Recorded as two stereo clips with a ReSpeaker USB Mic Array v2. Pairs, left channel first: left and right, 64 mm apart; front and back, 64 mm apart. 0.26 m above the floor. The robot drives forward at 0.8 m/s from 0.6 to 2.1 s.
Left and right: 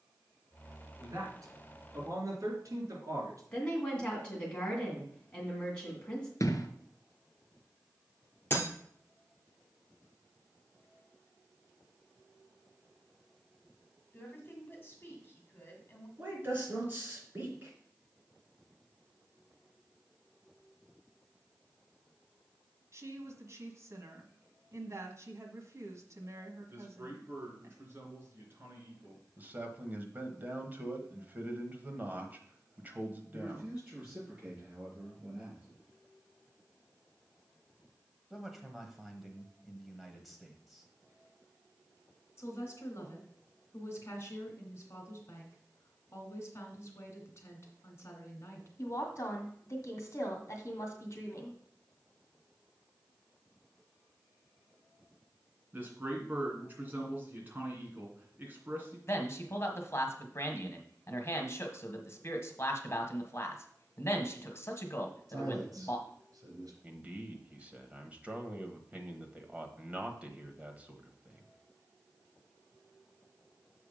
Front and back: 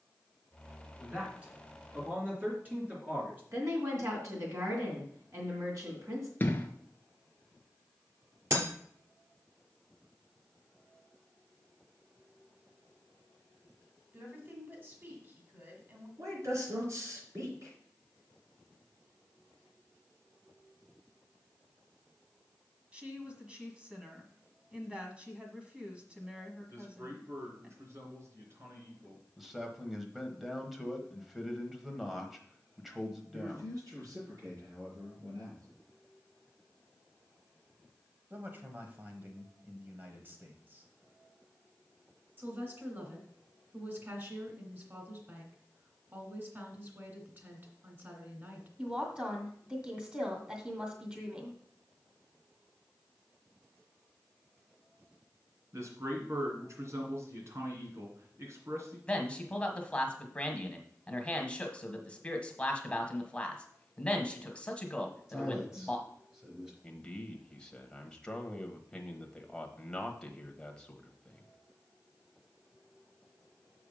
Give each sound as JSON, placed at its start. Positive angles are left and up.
{"t": 1.0, "sound": "a man speaking", "azimuth_deg": -105, "distance_m": 3.0}
{"t": 3.5, "sound": "a woman speaking", "azimuth_deg": 165, "distance_m": 3.0}
{"t": 6.4, "sound": "an explosion", "azimuth_deg": 60, "distance_m": 1.0}
{"t": 8.5, "sound": "breaking glass", "azimuth_deg": 145, "distance_m": 2.5}
{"t": 14.1, "sound": "a woman speaking", "azimuth_deg": 135, "distance_m": 2.5}
{"t": 16.2, "sound": "a woman speaking", "azimuth_deg": -145, "distance_m": 4.0}
{"t": 22.9, "sound": "a woman speaking", "azimuth_deg": -110, "distance_m": 1.5}
{"t": 26.7, "sound": "a man speaking", "azimuth_deg": -140, "distance_m": 3.0}
{"t": 29.4, "sound": "a man speaking", "azimuth_deg": -95, "distance_m": 1.2}
{"t": 33.3, "sound": "a man speaking", "azimuth_deg": -155, "distance_m": 4.5}
{"t": 38.3, "sound": "a man speaking", "azimuth_deg": -175, "distance_m": 1.4}
{"t": 42.4, "sound": "a woman speaking", "azimuth_deg": 130, "distance_m": 2.5}
{"t": 48.8, "sound": "a woman speaking", "azimuth_deg": 115, "distance_m": 1.9}
{"t": 55.7, "sound": "a man speaking", "azimuth_deg": -145, "distance_m": 2.5}
{"t": 59.1, "sound": "a man speaking", "azimuth_deg": 65, "distance_m": 1.3}
{"t": 65.3, "sound": "a man speaking", "azimuth_deg": -100, "distance_m": 3.5}
{"t": 66.8, "sound": "a man speaking", "azimuth_deg": -60, "distance_m": 1.1}